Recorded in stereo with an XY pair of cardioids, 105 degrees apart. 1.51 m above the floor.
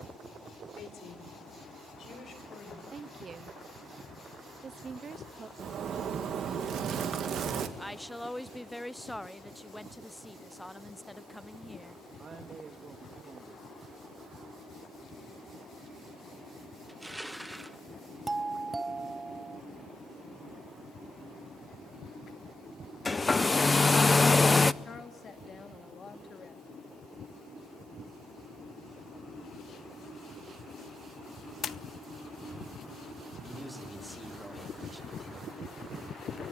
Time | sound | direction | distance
0.8 | a woman speaking | 65° left | 4 m
2.9 | a woman speaking | 45° right | 0.8 m
5.6 | a zipper | 60° right | 2.0 m
7.8 | a woman speaking | 5° left | 0.5 m
12.2 | a woman speaking | 45° right | 1.8 m
16.9 | crushing | 5° right | 1.1 m
18.3 | a doorbell | 20° right | 0.5 m
23.1 | a hair dryer | 20° left | 0.6 m
24.8 | a woman speaking | 40° left | 2 m
31.6 | a splash | 50° left | 0.9 m
33.4 | a man speaking | 5° right | 4 m